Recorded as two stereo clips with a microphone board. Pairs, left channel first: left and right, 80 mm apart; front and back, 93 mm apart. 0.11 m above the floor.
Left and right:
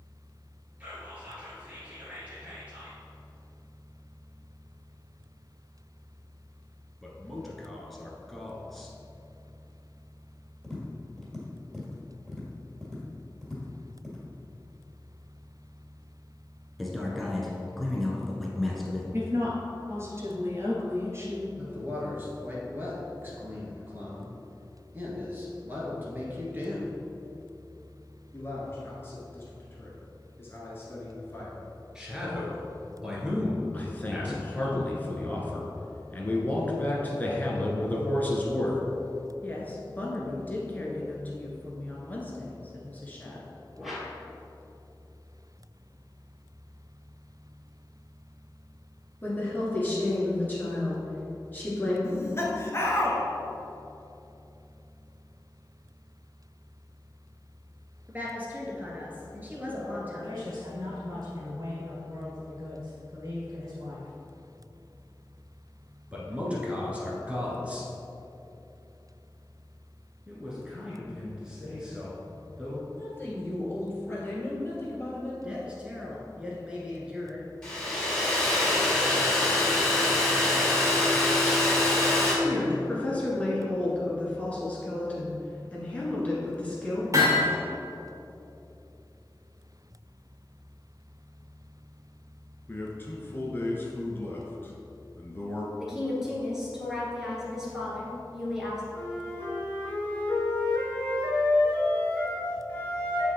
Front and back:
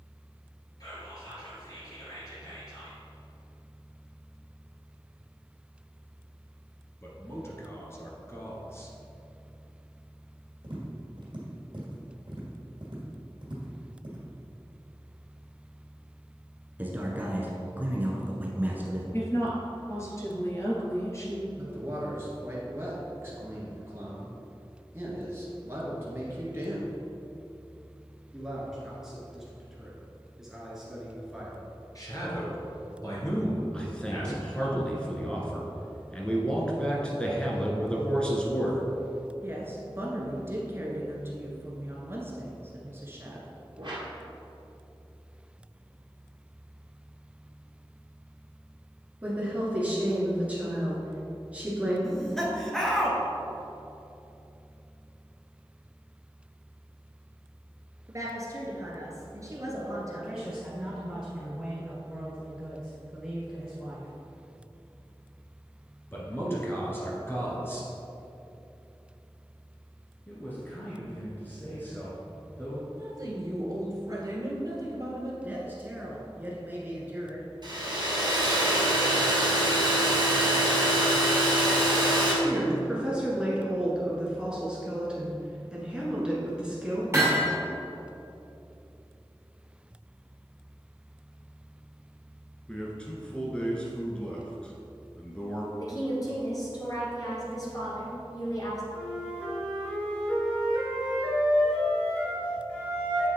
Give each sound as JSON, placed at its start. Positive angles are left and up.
{"t": 0.8, "sound": "whispering", "azimuth_deg": -25, "distance_m": 2.0}
{"t": 7.0, "sound": "a man speaking", "azimuth_deg": 5, "distance_m": 1.1}
{"t": 10.6, "sound": "tapping", "azimuth_deg": 175, "distance_m": 1.9}
{"t": 16.8, "sound": "a man speaking", "azimuth_deg": 175, "distance_m": 1.1}
{"t": 19.1, "sound": "a woman speaking", "azimuth_deg": -45, "distance_m": 1.5}
{"t": 21.6, "sound": "a man speaking", "azimuth_deg": -135, "distance_m": 1.5}
{"t": 28.3, "sound": "a man speaking", "azimuth_deg": 100, "distance_m": 1.7}
{"t": 31.9, "sound": "a man speaking", "azimuth_deg": -10, "distance_m": 2.0}
{"t": 33.7, "sound": "a man speaking", "azimuth_deg": 65, "distance_m": 1.1}
{"t": 39.4, "sound": "a woman speaking", "azimuth_deg": 140, "distance_m": 1.2}
{"t": 43.8, "sound": "a whoosh", "azimuth_deg": 180, "distance_m": 1.6}
{"t": 49.2, "sound": "a woman speaking", "azimuth_deg": 120, "distance_m": 1.8}
{"t": 52.0, "sound": "laughter", "azimuth_deg": 85, "distance_m": 1.2}
{"t": 58.1, "sound": "a woman speaking", "azimuth_deg": -145, "distance_m": 1.4}
{"t": 60.1, "sound": "a man speaking", "azimuth_deg": -100, "distance_m": 1.6}
{"t": 66.1, "sound": "a man speaking", "azimuth_deg": -35, "distance_m": 1.5}
{"t": 70.3, "sound": "a man speaking", "azimuth_deg": -25, "distance_m": 1.5}
{"t": 72.9, "sound": "a woman speaking", "azimuth_deg": 150, "distance_m": 1.8}
{"t": 75.4, "sound": "a man speaking", "azimuth_deg": -150, "distance_m": 1.6}
{"t": 77.6, "sound": "a hair dryer", "azimuth_deg": 170, "distance_m": 2.0}
{"t": 82.4, "sound": "a woman speaking", "azimuth_deg": 120, "distance_m": 1.6}
{"t": 87.1, "sound": "hammering", "azimuth_deg": -125, "distance_m": 2.0}
{"t": 92.7, "sound": "a man speaking", "azimuth_deg": 70, "distance_m": 1.2}
{"t": 95.8, "sound": "a woman speaking", "azimuth_deg": -10, "distance_m": 1.8}
{"t": 98.9, "sound": "a flute", "azimuth_deg": 55, "distance_m": 1.8}